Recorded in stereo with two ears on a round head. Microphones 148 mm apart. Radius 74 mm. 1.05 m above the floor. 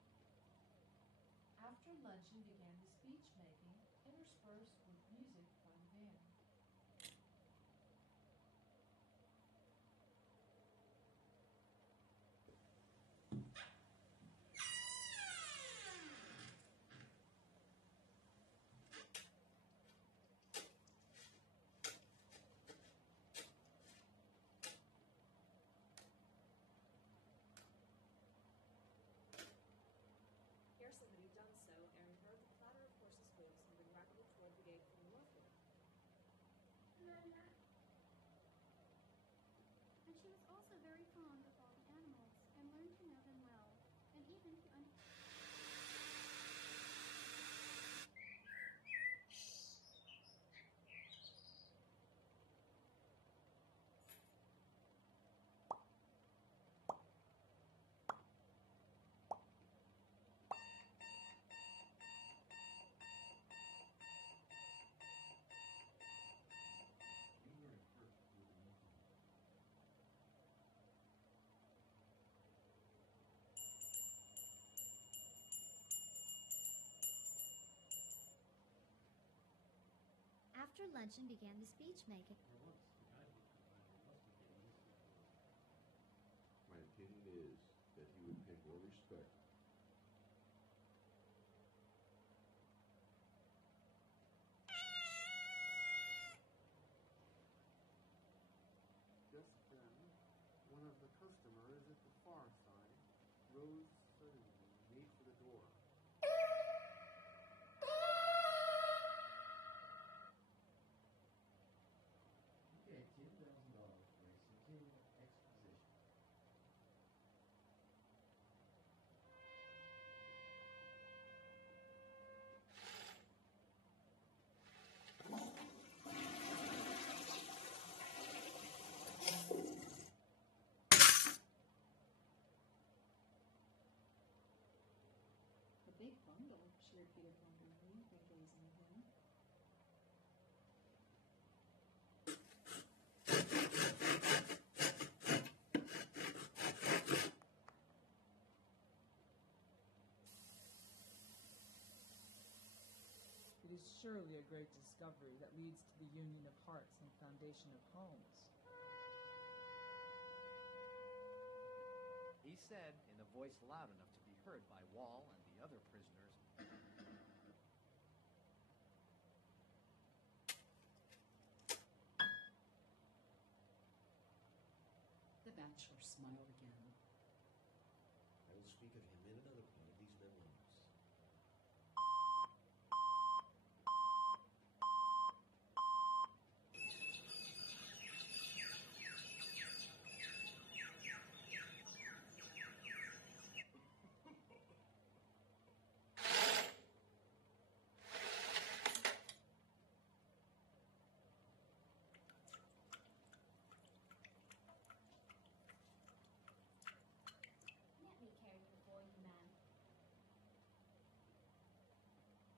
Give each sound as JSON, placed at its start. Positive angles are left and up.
{"t": 1.6, "sound": "a woman speaking", "side_deg": -35, "distance_m": 6.5}
{"t": 7.0, "sound": "a camera shutter", "side_deg": -45, "distance_m": 1.6}
{"t": 12.5, "sound": "a squeak", "side_deg": -85, "distance_m": 2.5}
{"t": 19.1, "sound": "breathing", "side_deg": 45, "distance_m": 3.5}
{"t": 26.0, "sound": "a drawer", "side_deg": -75, "distance_m": 4.0}
{"t": 30.8, "sound": "a woman speaking", "side_deg": 50, "distance_m": 3.5}
{"t": 37.0, "sound": "a child speaking", "side_deg": -75, "distance_m": 7.0}
{"t": 40.1, "sound": "a woman speaking", "side_deg": -10, "distance_m": 2.5}
{"t": 45.0, "sound": "a hair dryer", "side_deg": -75, "distance_m": 0.7}
{"t": 48.2, "sound": "a bird", "side_deg": 50, "distance_m": 2.5}
{"t": 54.0, "sound": "keys jangling", "side_deg": 65, "distance_m": 3.0}
{"t": 55.7, "sound": "a pop", "side_deg": -20, "distance_m": 0.9}
{"t": 60.5, "sound": "an alarm clock", "side_deg": 60, "distance_m": 3.5}
{"t": 67.4, "sound": "a man speaking", "side_deg": -35, "distance_m": 9.5}
{"t": 73.6, "sound": "a bell", "side_deg": 15, "distance_m": 0.7}
{"t": 80.5, "sound": "a woman speaking", "side_deg": -60, "distance_m": 0.9}
{"t": 82.5, "sound": "a man speaking", "side_deg": -45, "distance_m": 10.0}
{"t": 86.7, "sound": "a man speaking", "side_deg": 5, "distance_m": 3.0}
{"t": 88.2, "sound": "a thud", "side_deg": -10, "distance_m": 5.5}
{"t": 94.7, "sound": "a cat meowing", "side_deg": 5, "distance_m": 0.9}
{"t": 99.3, "sound": "a man speaking", "side_deg": 15, "distance_m": 2.5}
{"t": 106.2, "sound": "singing", "side_deg": 20, "distance_m": 1.5}
{"t": 112.7, "sound": "a man speaking", "side_deg": -45, "distance_m": 8.5}
{"t": 119.2, "sound": "a trumpet", "side_deg": -45, "distance_m": 1.8}
{"t": 122.7, "sound": "a rattle", "side_deg": -75, "distance_m": 1.8}
{"t": 125.2, "sound": "a toilet flushing", "side_deg": 40, "distance_m": 0.9}
{"t": 130.9, "sound": "breaking glass", "side_deg": 65, "distance_m": 0.8}
{"t": 135.9, "sound": "a woman speaking", "side_deg": 35, "distance_m": 2.0}
{"t": 142.3, "sound": "sawing", "side_deg": 60, "distance_m": 1.1}
{"t": 147.4, "sound": "a crack", "side_deg": 20, "distance_m": 1.4}
{"t": 150.3, "sound": "frying", "side_deg": -20, "distance_m": 1.8}
{"t": 153.6, "sound": "a woman speaking", "side_deg": 25, "distance_m": 1.0}
{"t": 158.7, "sound": "a trumpet", "side_deg": 20, "distance_m": 1.3}
{"t": 162.4, "sound": "a man speaking", "side_deg": -5, "distance_m": 1.2}
{"t": 166.6, "sound": "a cough", "side_deg": 60, "distance_m": 6.0}
{"t": 170.5, "sound": "breathing", "side_deg": 50, "distance_m": 1.3}
{"t": 172.2, "sound": "a piano", "side_deg": 25, "distance_m": 0.8}
{"t": 175.4, "sound": "a woman speaking", "side_deg": -55, "distance_m": 2.5}
{"t": 178.5, "sound": "a man speaking", "side_deg": 60, "distance_m": 3.5}
{"t": 182.0, "sound": "an alarm", "side_deg": -15, "distance_m": 0.7}
{"t": 186.7, "sound": "a bird", "side_deg": 10, "distance_m": 0.5}
{"t": 193.7, "sound": "a cough", "side_deg": 10, "distance_m": 3.5}
{"t": 196.2, "sound": "a rattle", "side_deg": -65, "distance_m": 1.1}
{"t": 202.1, "sound": "a running tap", "side_deg": 40, "distance_m": 1.2}
{"t": 208.0, "sound": "a woman speaking", "side_deg": -40, "distance_m": 5.5}